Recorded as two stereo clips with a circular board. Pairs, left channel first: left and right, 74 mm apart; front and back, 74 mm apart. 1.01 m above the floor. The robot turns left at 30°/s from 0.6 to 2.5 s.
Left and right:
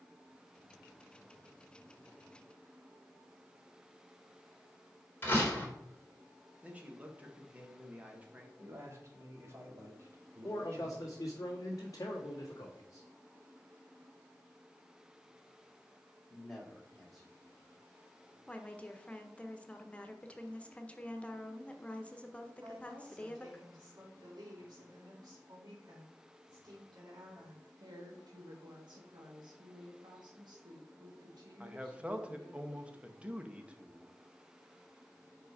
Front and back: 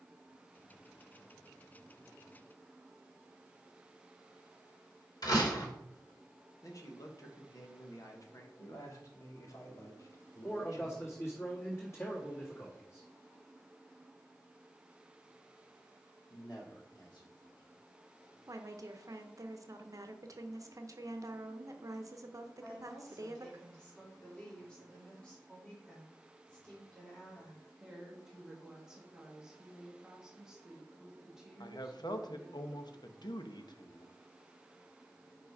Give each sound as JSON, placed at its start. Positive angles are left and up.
{"t": 5.2, "sound": "a door slam", "azimuth_deg": 30, "distance_m": 2.0}
{"t": 6.6, "sound": "a man speaking", "azimuth_deg": -25, "distance_m": 1.4}
{"t": 8.6, "sound": "a man speaking", "azimuth_deg": -40, "distance_m": 1.9}
{"t": 10.4, "sound": "a man speaking", "azimuth_deg": 50, "distance_m": 1.8}
{"t": 16.3, "sound": "a man speaking", "azimuth_deg": 0, "distance_m": 3.5}
{"t": 18.5, "sound": "a woman speaking", "azimuth_deg": 155, "distance_m": 0.8}
{"t": 22.6, "sound": "a woman speaking", "azimuth_deg": -75, "distance_m": 2.5}
{"t": 27.8, "sound": "a woman speaking", "azimuth_deg": -100, "distance_m": 1.4}
{"t": 31.6, "sound": "a man speaking", "azimuth_deg": -15, "distance_m": 0.7}